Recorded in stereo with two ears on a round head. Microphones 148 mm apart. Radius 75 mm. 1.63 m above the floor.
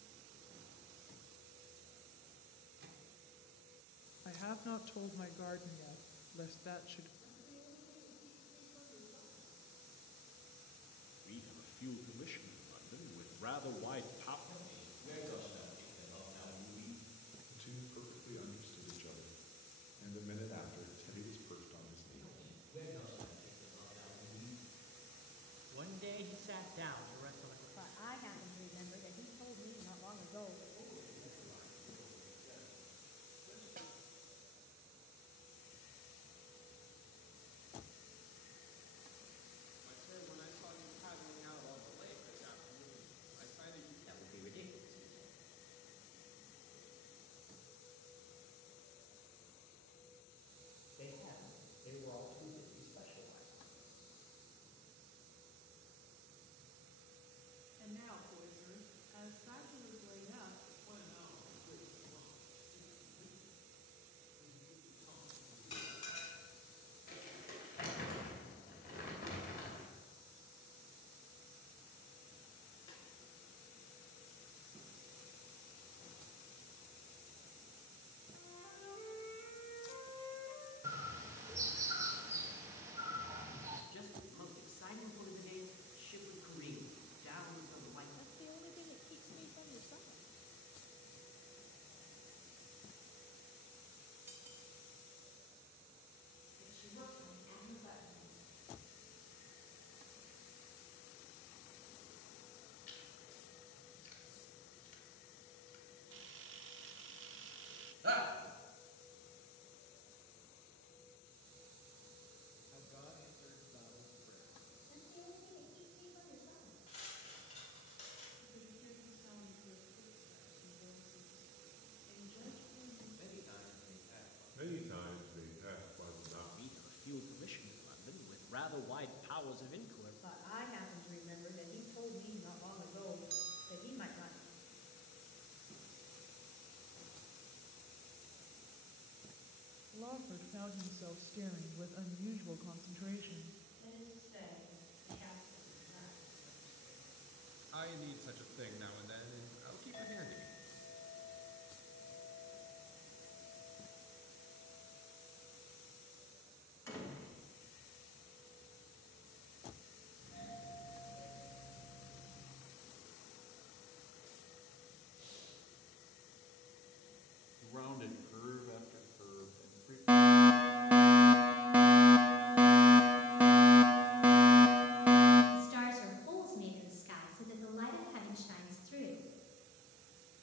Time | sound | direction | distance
2.8 | a microwave | 60° right (ahead or behind) | 1.0 m
4.2 | a woman speaking | 65° left (ahead or behind) | 0.6 m
7.2 | a woman speaking | 20° left (ahead or behind) | 4.5 m
11.2 | a man speaking | 75° left (ahead or behind) | 0.8 m
14.5 | a man speaking | 75° left (ahead or behind) | 6 m
17.5 | a man speaking | 40° left (ahead or behind) | 1.4 m
22.2 | a man speaking | 10° left (ahead or behind) | 6 m
25.7 | a man speaking | 70° right (ahead or behind) | 1.0 m
27.8 | a woman speaking | 15° left (ahead or behind) | 1.0 m
30.7 | a woman speaking | 35° left (ahead or behind) | 3.5 m
33.8 | a snare drum | 50° right (ahead or behind) | 1.1 m
39.8 | a man speaking | 75° left (ahead or behind) | 1.9 m
44.1 | a man speaking | 70° left (ahead or behind) | 2 m
51.0 | a man speaking | 45° left (ahead or behind) | 4.5 m
57.8 | a woman speaking | 10° right (ahead or behind) | 2.5 m
60.8 | a man speaking | 15° left (ahead or behind) | 5 m
65.7 | dishes clattering | 45° left (ahead or behind) | 3 m
67.1 | crumpling | 55° left (ahead or behind) | 3 m
72.9 | a snare drum | 35° left (ahead or behind) | 2.5 m
78.3 | a flute | 35° left (ahead or behind) | 1.6 m
80.8 | a bird | 15° right (ahead or behind) | 1.1 m
83.9 | a man speaking | 80° left | 2 m
88.2 | a woman speaking | 30° left (ahead or behind) | 0.7 m
94.3 | cutlery clinking | 15° right (ahead or behind) | 1.8 m
96.6 | a woman speaking | 55° left (ahead or behind) | 4 m
102.9 | chewing | 50° left (ahead or behind) | 2 m
106.1 | a camera shutter | 85° right | 0.5 m
108.0 | a shout | 60° right (ahead or behind) | 2.5 m
112.7 | a man speaking | 10° left (ahead or behind) | 1.1 m
114.9 | a woman speaking | 50° left (ahead or behind) | 3 m
116.9 | cutlery clinking | 40° left (ahead or behind) | 2.5 m
118.4 | a woman speaking | 80° left | 4.5 m
123.2 | a man speaking | 55° left (ahead or behind) | 2 m
124.5 | a man speaking | 60° right (ahead or behind) | 1.2 m
126.5 | a man speaking | 80° left | 0.9 m
130.2 | a woman speaking | 50° left (ahead or behind) | 2 m
133.3 | a bell | 60° right (ahead or behind) | 0.8 m
139.9 | a woman speaking | 15° right (ahead or behind) | 0.8 m
143.8 | a woman speaking | 85° left | 6 m
147.7 | a man speaking | 85° right | 1.0 m
149.9 | a clink | 40° left (ahead or behind) | 4.5 m
156.9 | a door slam | 15° left (ahead or behind) | 1.8 m
160.2 | a doorbell | 70° left (ahead or behind) | 5.5 m
165.2 | breathing | 10° left (ahead or behind) | 4.5 m
167.6 | a man speaking | 40° left (ahead or behind) | 1.1 m
170.1 | a fire alarm | 10° right (ahead or behind) | 0.7 m
175.5 | a woman speaking | 70° left (ahead or behind) | 1.8 m